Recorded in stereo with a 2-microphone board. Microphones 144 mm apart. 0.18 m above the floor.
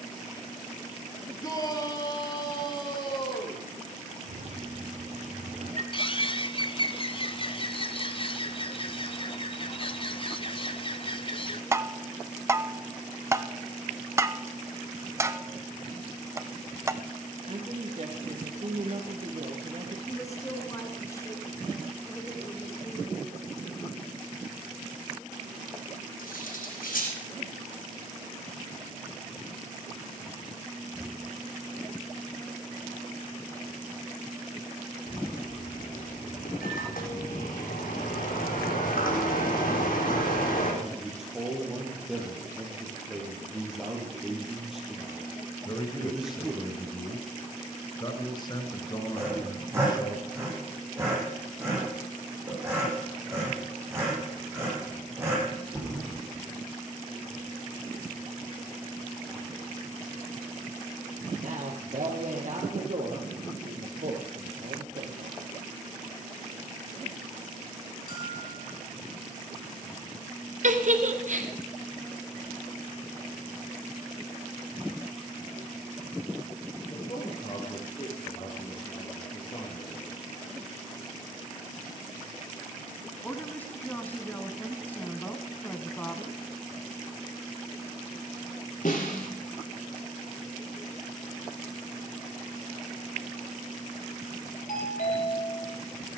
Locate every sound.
1.4 s a shout: 25° left (ahead or behind), 3 m; by 3.6 s 35° left (ahead or behind), 5.5 m
4.3 s a microwave: 50° right (ahead or behind), 1.4 m
5.9 s a bird: 40° left (ahead or behind), 0.5 m
11.7 s tapping: 20° right (ahead or behind), 0.7 m
17.5 s a woman speaking: 55° right (ahead or behind), 3 m
20.1 s a woman speaking: 20° left (ahead or behind), 1.9 m
26.2 s cutlery clinking: 85° left, 6 m
30.9 s an explosion: 10° right (ahead or behind), 3 m
35.1 s a microwave: 80° left, 6 m
40.8 s a man speaking: 5° right (ahead or behind), 3.5 m
45.6 s a man speaking: 30° left (ahead or behind), 2.5 m
49.2 s sawing: 20° right (ahead or behind), 8.5 m
55.7 s a thud: 5° right (ahead or behind), 7 m
61.4 s a man speaking: 65° right (ahead or behind), 4 m
68.1 s a bell: 75° right (ahead or behind), 4.5 m
70.6 s a giggle: 65° right (ahead or behind), 1.6 m
76.9 s a man speaking: 40° left (ahead or behind), 5 m
83.2 s a woman speaking: 15° left (ahead or behind), 1.3 m
88.8 s a snare drum: 65° left (ahead or behind), 4 m
94.7 s a doorbell: 70° left (ahead or behind), 6.5 m